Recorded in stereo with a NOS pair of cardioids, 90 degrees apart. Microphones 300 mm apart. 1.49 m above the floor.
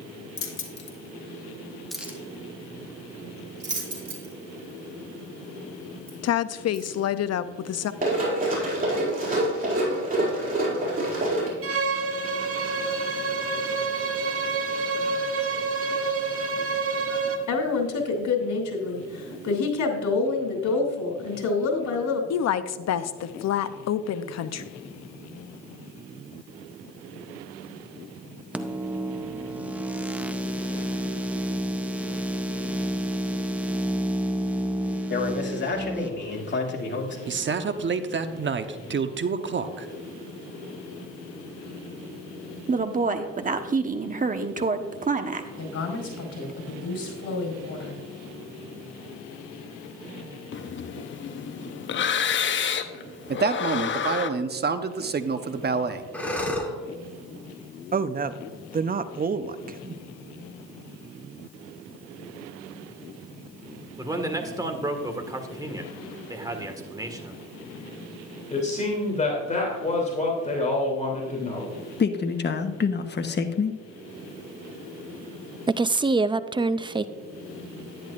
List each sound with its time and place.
0.4 s keys jangling: 50° left, 2.0 m; by 7.0 s 55° right, 6 m
6.2 s a woman speaking: 55° left, 0.7 m
8.0 s running footsteps: 30° right, 5 m
11.6 s a violin: 50° right, 1.3 m
17.5 s a woman speaking: 65° left, 3 m
22.3 s a woman speaking: 60° left, 0.8 m
28.5 s a microwave: 5° right, 0.6 m
35.1 s a man speaking: 35° left, 2.5 m
37.3 s a man speaking: 40° right, 1.0 m
42.7 s a woman speaking: 25° right, 1.2 m
45.6 s a woman speaking: 50° left, 5 m
50.5 s breathing: 40° left, 0.7 m
53.3 s a man speaking: 35° right, 0.9 m
56.1 s breathing: 5° left, 2.5 m
57.9 s a woman speaking: 30° right, 0.7 m
64.0 s a man speaking: 10° right, 1.7 m
68.5 s a man speaking: 25° left, 3 m
72.0 s a man speaking: 35° left, 1.1 m
75.7 s a woman speaking: 15° right, 0.5 m